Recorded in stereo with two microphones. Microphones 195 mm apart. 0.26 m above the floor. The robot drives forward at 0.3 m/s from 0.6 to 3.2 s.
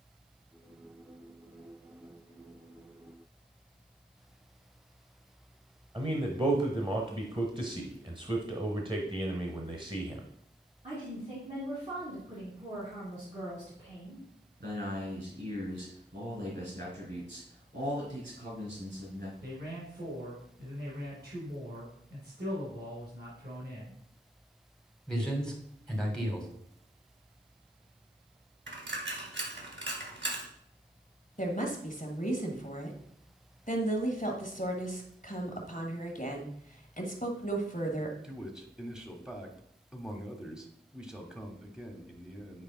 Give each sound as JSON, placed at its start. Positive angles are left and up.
{"t": 6.0, "sound": "a man speaking", "side_deg": -25, "distance_m": 1.0}
{"t": 10.8, "sound": "a woman speaking", "side_deg": -40, "distance_m": 2.5}
{"t": 14.6, "sound": "a man speaking", "side_deg": -70, "distance_m": 3.5}
{"t": 19.4, "sound": "a man speaking", "side_deg": -60, "distance_m": 2.0}
{"t": 25.1, "sound": "a man speaking", "side_deg": 5, "distance_m": 1.9}
{"t": 28.7, "sound": "a dropped coin", "side_deg": -75, "distance_m": 1.6}
{"t": 31.4, "sound": "a woman speaking", "side_deg": 45, "distance_m": 1.6}
{"t": 38.2, "sound": "a man speaking", "side_deg": -5, "distance_m": 1.2}